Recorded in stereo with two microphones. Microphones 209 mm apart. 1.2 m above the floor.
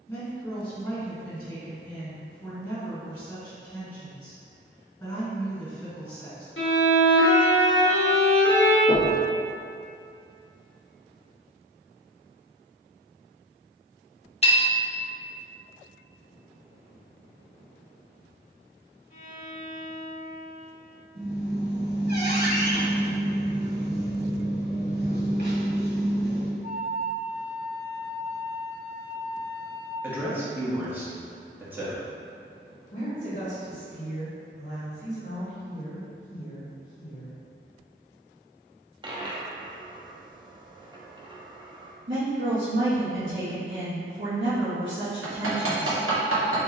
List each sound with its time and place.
0.1 s a woman speaking: 10° left (ahead or behind), 1.8 m
6.6 s a violin: 65° left (ahead or behind), 0.9 m
8.9 s knocking: 55° right (ahead or behind), 1.9 m
14.4 s a bell: 30° left (ahead or behind), 1.0 m
19.1 s a violin: 40° left (ahead or behind), 1.5 m
21.1 s a squeak: 45° left (ahead or behind), 1.7 m
26.6 s a flute: 50° right (ahead or behind), 1.8 m
30.0 s a woman speaking: 10° right (ahead or behind), 1.3 m
32.9 s a woman speaking: 50° left (ahead or behind), 1.4 m
39.0 s a dropped coin: 20° right (ahead or behind), 0.6 m
42.1 s a woman speaking: 60° right (ahead or behind), 1.2 m
45.2 s hammering: 80° right, 1.0 m